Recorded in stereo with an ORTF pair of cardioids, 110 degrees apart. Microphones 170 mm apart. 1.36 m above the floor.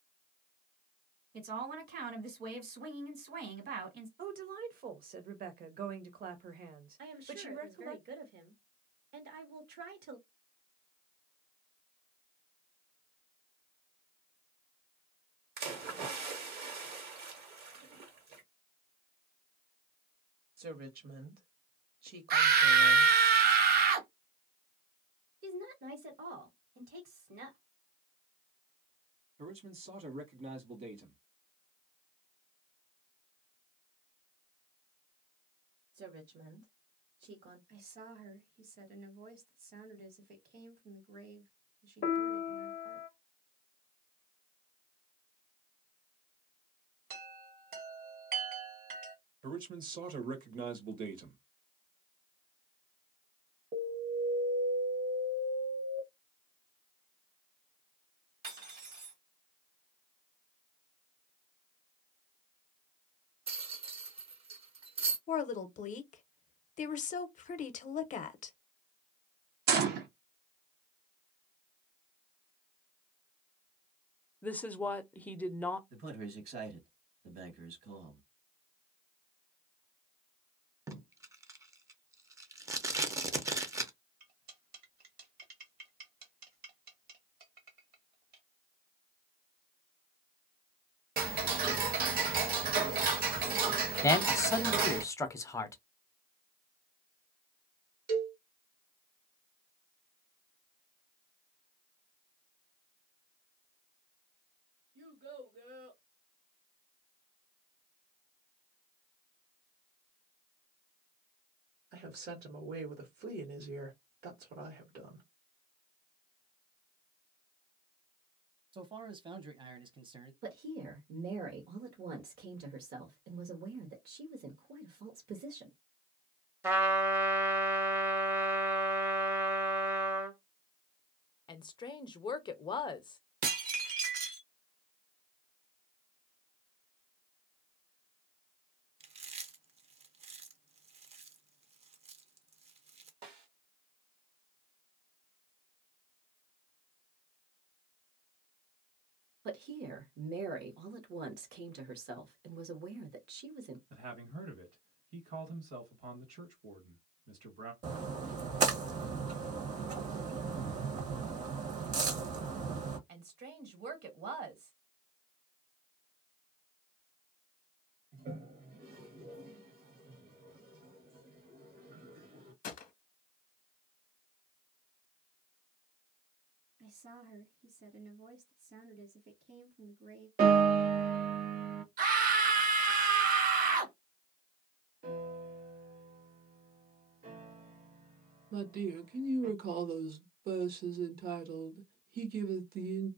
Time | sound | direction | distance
1.3 | a woman speaking | 60° right | 1.5 m
4.2 | a woman speaking | 55° right | 1.0 m
7.0 | a woman speaking | 70° right | 1.1 m
15.6 | a splash | 70° right | 1.3 m
20.6 | a woman speaking | 60° right | 1.2 m
22.3 | a scream | 60° right | 0.8 m
25.4 | a woman speaking | 65° right | 1.3 m
29.4 | a man speaking | 50° right | 1.2 m
35.9 | a woman speaking | 70° right | 1.1 m
37.7 | a woman speaking | 60° right | 1.4 m
42.0 | a piano | 50° left | 0.6 m
47.1 | a chime | 65° right | 1.4 m
49.4 | a man speaking | 55° right | 0.9 m
53.7 | an alarm | 60° right | 1.4 m
58.4 | cutlery clinking | 60° right | 1.4 m
63.5 | a rattle | 35° right | 0.7 m
65.3 | a woman speaking | 45° left | 0.7 m
69.7 | a gunshot | 70° right | 0.8 m
74.4 | a woman speaking | 10° left | 0.5 m
75.9 | a man speaking | 60° right | 1.5 m
80.9 | tape being pulled | 15° right | 0.5 m
84.2 | cutlery clinking | 70° right | 1.5 m
91.2 | ticking | 55° right | 1.1 m
94.0 | a man speaking | 20° left | 0.7 m
98.1 | a cowbell | 60° right | 1.4 m
105.0 | a child speaking | 70° right | 1.1 m
111.9 | a woman speaking | 70° right | 1.2 m
118.7 | a man speaking | 30° right | 0.8 m
120.4 | a woman speaking | 65° right | 1.0 m
126.6 | a trumpet | 15° right | 0.7 m
131.5 | a woman speaking | 25° left | 0.6 m
133.4 | dishes clattering | 60° right | 0.9 m
139.0 | chewing | 35° right | 0.6 m
143.2 | a snare drum | 70° right | 1.1 m
149.4 | a woman speaking | 70° right | 1.0 m
153.9 | a man speaking | 60° right | 1.4 m
157.8 | a splash | 45° right | 0.9 m
163.1 | a woman speaking | 65° right | 1.5 m
168.1 | a toilet flushing | 60° right | 1.1 m
172.6 | a gunshot | 50° left | 0.7 m
176.8 | a woman speaking | 50° right | 1.3 m
180.4 | a piano | 55° right | 1.0 m
182.0 | a scream | 55° right | 0.9 m
185.0 | a piano | 55° right | 1.2 m
188.5 | a woman speaking | 60° right | 0.9 m